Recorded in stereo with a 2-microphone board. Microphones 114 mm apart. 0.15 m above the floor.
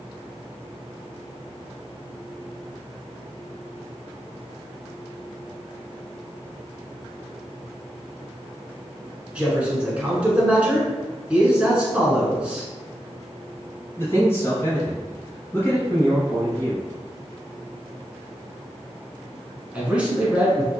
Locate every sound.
9.3 s a man speaking: 10° right (ahead or behind), 1.4 m
14.0 s a man speaking: 20° left (ahead or behind), 1.0 m
19.7 s a man speaking: 10° right (ahead or behind), 1.4 m